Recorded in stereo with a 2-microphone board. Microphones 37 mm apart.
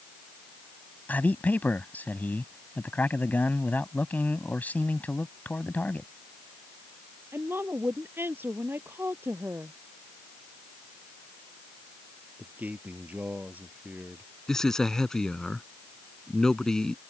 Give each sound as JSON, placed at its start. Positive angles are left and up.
{"t": 1.1, "sound": "a man speaking", "side_deg": 50}
{"t": 7.3, "sound": "a woman speaking", "side_deg": -80}
{"t": 12.4, "sound": "a man speaking", "side_deg": -45}
{"t": 14.5, "sound": "a man speaking", "side_deg": 15}